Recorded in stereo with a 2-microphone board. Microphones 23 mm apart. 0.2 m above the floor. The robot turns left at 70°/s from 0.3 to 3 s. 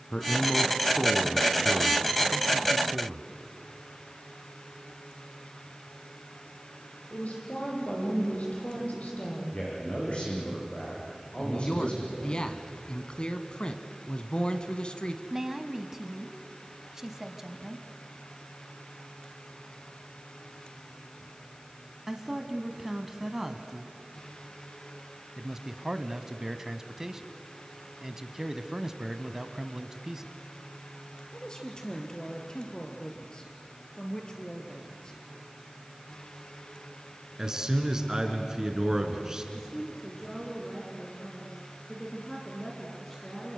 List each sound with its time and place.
0.1 s a man speaking: 75° left, 1.7 m; by 3.2 s 115° right, 1.7 m
7.1 s a woman speaking: 80° left, 8.5 m
9.5 s a man speaking: 45° left (ahead or behind), 9.5 m
11.4 s a man speaking: 45° left (ahead or behind), 1.5 m
15.3 s a woman speaking: 20° right (ahead or behind), 1.3 m
22.1 s a woman speaking: 5° right (ahead or behind), 1.5 m
25.4 s a man speaking: 15° right (ahead or behind), 1.1 m
31.3 s a woman speaking: 35° left (ahead or behind), 3.5 m
37.4 s a man speaking: 20° right (ahead or behind), 3 m
39.5 s a woman speaking: 5° left (ahead or behind), 3 m